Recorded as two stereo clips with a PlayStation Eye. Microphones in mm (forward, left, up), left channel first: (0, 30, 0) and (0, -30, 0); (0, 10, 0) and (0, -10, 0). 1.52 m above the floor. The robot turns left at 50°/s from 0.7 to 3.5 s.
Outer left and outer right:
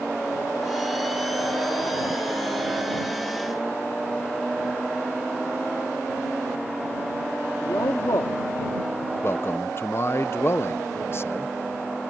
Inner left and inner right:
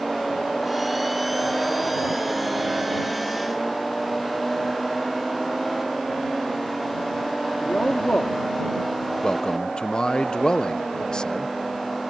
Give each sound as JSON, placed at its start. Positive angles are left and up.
{"t": 7.6, "sound": "a man speaking", "side_deg": 80}
{"t": 9.2, "sound": "a man speaking", "side_deg": 40}